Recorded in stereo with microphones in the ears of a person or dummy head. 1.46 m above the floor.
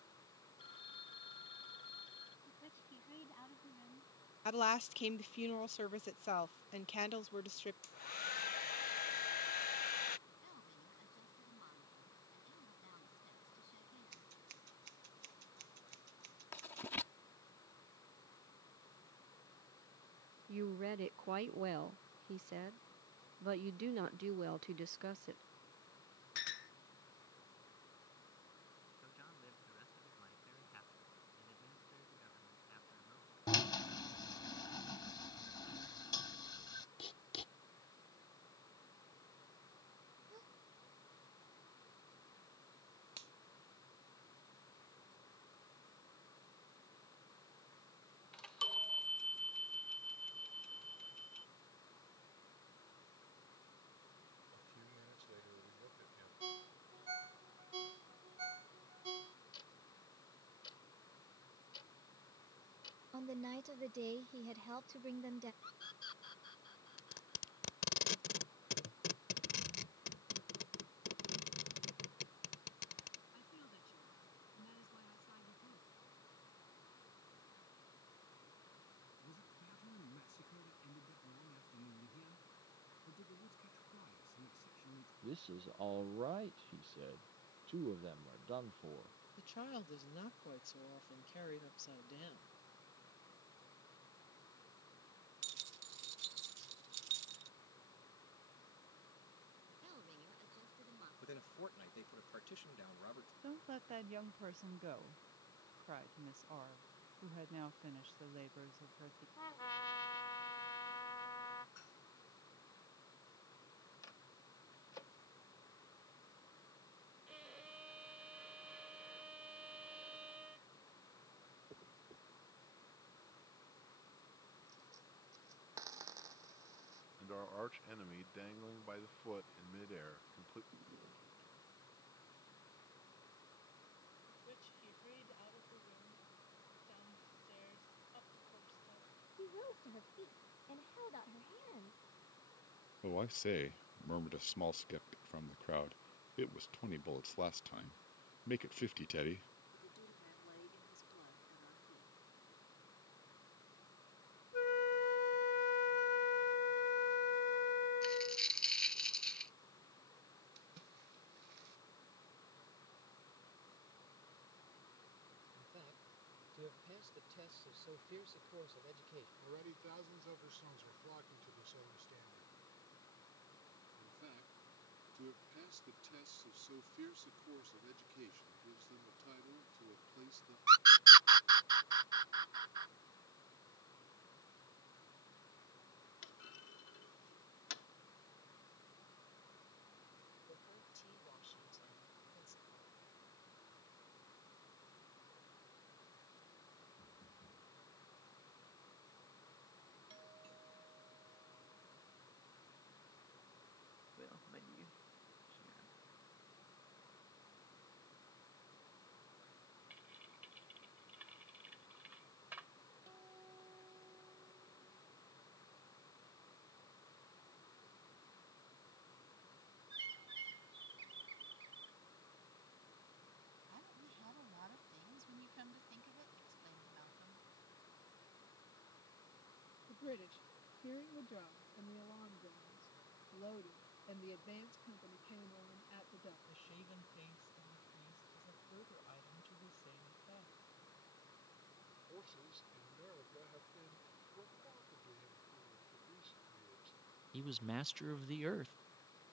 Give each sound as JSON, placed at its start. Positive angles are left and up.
{"t": 0.6, "sound": "a phone ringing", "side_deg": 30}
{"t": 2.5, "sound": "a woman speaking", "side_deg": 20}
{"t": 4.5, "sound": "a woman speaking", "side_deg": 35}
{"t": 7.8, "sound": "a hair dryer", "side_deg": 45}
{"t": 10.3, "sound": "a woman speaking", "side_deg": 70}
{"t": 14.1, "sound": "scissors", "side_deg": -60}
{"t": 16.5, "sound": "writing", "side_deg": 10}
{"t": 20.5, "sound": "a woman speaking", "side_deg": -50}
{"t": 26.4, "sound": "a clink", "side_deg": 45}
{"t": 29.0, "sound": "a man speaking", "side_deg": 10}
{"t": 33.5, "sound": "a drill", "side_deg": 25}
{"t": 37.0, "sound": "writing", "side_deg": 35}
{"t": 40.3, "sound": "a gasp", "side_deg": -20}
{"t": 43.2, "sound": "a finger snap", "side_deg": -35}
{"t": 48.3, "sound": "a chime", "side_deg": 0}
{"t": 54.5, "sound": "a man speaking", "side_deg": -75}
{"t": 56.4, "sound": "a ringtone", "side_deg": -35}
{"t": 59.5, "sound": "ticking", "side_deg": 25}
{"t": 63.1, "sound": "a woman speaking", "side_deg": -20}
{"t": 65.6, "sound": "a scream", "side_deg": 25}
{"t": 67.0, "sound": "tape being pulled", "side_deg": 50}
{"t": 73.3, "sound": "a woman speaking", "side_deg": 75}
{"t": 79.2, "sound": "a man speaking", "side_deg": 55}
{"t": 85.2, "sound": "a man speaking", "side_deg": -35}
{"t": 89.4, "sound": "a woman speaking", "side_deg": 50}
{"t": 95.4, "sound": "keys jangling", "side_deg": -65}
{"t": 99.7, "sound": "a woman speaking", "side_deg": -35}
{"t": 101.2, "sound": "a man speaking", "side_deg": 80}
{"t": 103.4, "sound": "a woman speaking", "side_deg": -45}
{"t": 109.4, "sound": "a trumpet", "side_deg": 20}
{"t": 111.8, "sound": "dishes clattering", "side_deg": 65}
{"t": 114.0, "sound": "a microwave", "side_deg": 20}
{"t": 117.3, "sound": "a violin", "side_deg": -5}
{"t": 121.7, "sound": "a dropped coin", "side_deg": -20}
{"t": 127.2, "sound": "a man speaking", "side_deg": -5}
{"t": 130.7, "sound": "a drawer", "side_deg": -50}
{"t": 134.3, "sound": "a woman speaking", "side_deg": 45}
{"t": 139.4, "sound": "a woman speaking", "side_deg": 35}
{"t": 143.0, "sound": "a man speaking", "side_deg": 40}
{"t": 149.7, "sound": "a woman speaking", "side_deg": 75}
{"t": 154.5, "sound": "a flute", "side_deg": 50}
{"t": 158.0, "sound": "a dropped coin", "side_deg": 5}
{"t": 160.6, "sound": "a splash", "side_deg": -55}
{"t": 165.5, "sound": "a man speaking", "side_deg": -35}
{"t": 169.4, "sound": "a man speaking", "side_deg": -85}
{"t": 174.0, "sound": "a man speaking", "side_deg": -65}
{"t": 180.7, "sound": "a scream", "side_deg": -20}
{"t": 186.2, "sound": "a clunk", "side_deg": 70}
{"t": 190.5, "sound": "a woman speaking", "side_deg": 40}
{"t": 197.0, "sound": "knocking", "side_deg": 40}
{"t": 200.1, "sound": "a doorbell", "side_deg": -25}
{"t": 204.2, "sound": "a man speaking", "side_deg": 10}
{"t": 209.9, "sound": "typing on a keyboard", "side_deg": -10}
{"t": 213.1, "sound": "a guitar", "side_deg": -15}
{"t": 219.9, "sound": "a bird", "side_deg": -30}
{"t": 223.7, "sound": "a woman speaking", "side_deg": -70}
{"t": 229.9, "sound": "a woman speaking", "side_deg": 35}
{"t": 236.5, "sound": "a woman speaking", "side_deg": 35}
{"t": 241.9, "sound": "a man speaking", "side_deg": -5}
{"t": 247.3, "sound": "a man speaking", "side_deg": 0}